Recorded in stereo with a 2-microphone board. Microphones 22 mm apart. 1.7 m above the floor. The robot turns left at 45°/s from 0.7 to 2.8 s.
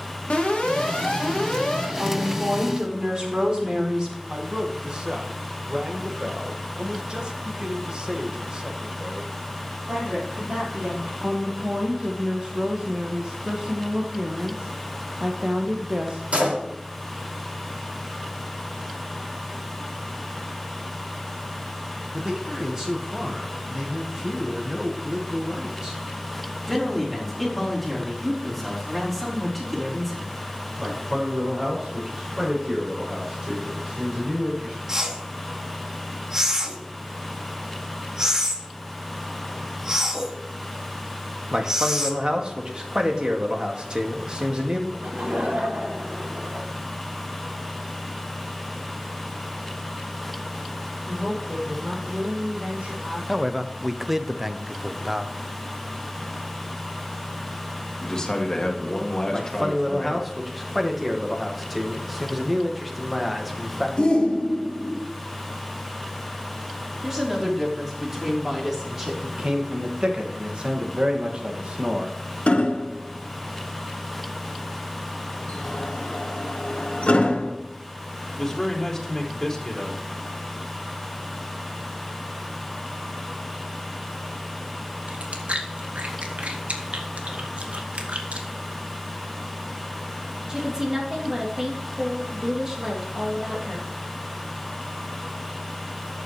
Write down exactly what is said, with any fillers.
Point of Nurse Rosemary's. I wrote this out, rang the bell, and was just beginning to say to the secretary, Frederick could not be on the point of Nurse Rosemary's personal appearance. I found it best. The Vicarian so far may have few or no political rights. General events involuntarily group themselves around some particular incident. Like a funny little house, which is quite a dear little house, too. It seems to do it. My funny little house, which is quite a dear little house, too. It seems a new. However, we cleared the bank before dark. You decided to have one last My try. Funny little house, which is quite a dear little house, too. It seems a new interest in my eyes from the fact. Here's another difference between Midas and Chicken. It came from the thicket, and it sounded very much like a snore. It was very nice to make a biscuit of. She could see nothing but a faint, cold, bluish light all about her.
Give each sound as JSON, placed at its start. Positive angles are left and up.
{"t": 0.3, "sound": "an alarm", "azimuth_deg": 95, "distance_m": 3.0}
{"t": 2.0, "sound": "a woman speaking", "azimuth_deg": -110, "distance_m": 4.0}
{"t": 4.3, "sound": "a man speaking", "side_deg": -35, "distance_m": 1.8}
{"t": 9.9, "sound": "a woman speaking", "side_deg": -50, "distance_m": 4.5}
{"t": 11.2, "sound": "a woman speaking", "side_deg": -40, "distance_m": 1.5}
{"t": 16.3, "sound": "a door slam", "side_deg": -70, "distance_m": 5.5}
{"t": 22.1, "sound": "a man speaking", "side_deg": -25, "distance_m": 1.5}
{"t": 26.7, "sound": "a man speaking", "side_deg": 5, "distance_m": 4.0}
{"t": 30.8, "sound": "a man speaking", "side_deg": -10, "distance_m": 6.0}
{"t": 34.9, "sound": "a whoosh", "side_deg": -20, "distance_m": 1.4}
{"t": 41.5, "sound": "a man speaking", "side_deg": -40, "distance_m": 2.0}
{"t": 44.9, "sound": "laughter", "side_deg": -80, "distance_m": 5.5}
{"t": 51.1, "sound": "a woman speaking", "side_deg": -60, "distance_m": 6.0}
{"t": 53.3, "sound": "a man speaking", "side_deg": -10, "distance_m": 0.7}
{"t": 58.0, "sound": "a man speaking", "side_deg": 35, "distance_m": 2.0}
{"t": 59.3, "sound": "a man speaking", "side_deg": 0, "distance_m": 1.9}
{"t": 64.0, "sound": "a shout", "side_deg": 45, "distance_m": 2.5}
{"t": 67.0, "sound": "a woman speaking", "side_deg": -15, "distance_m": 3.5}
{"t": 69.4, "sound": "a man speaking", "side_deg": -45, "distance_m": 2.0}
{"t": 72.5, "sound": "hammering", "side_deg": 70, "distance_m": 1.4}
{"t": 78.4, "sound": "a man speaking", "side_deg": 20, "distance_m": 3.5}
{"t": 85.1, "sound": "chewing", "side_deg": -70, "distance_m": 1.6}
{"t": 90.5, "sound": "a woman speaking", "side_deg": -25, "distance_m": 3.0}